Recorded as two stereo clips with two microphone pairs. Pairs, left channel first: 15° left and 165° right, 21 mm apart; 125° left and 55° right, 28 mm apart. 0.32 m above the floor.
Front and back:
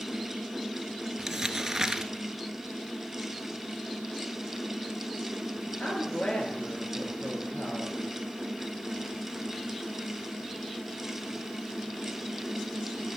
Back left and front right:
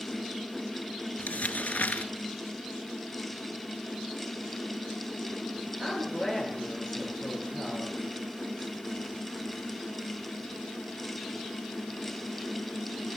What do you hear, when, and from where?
1.2 s crumpling: 120° left, 1.8 m
5.8 s a woman speaking: 35° left, 6 m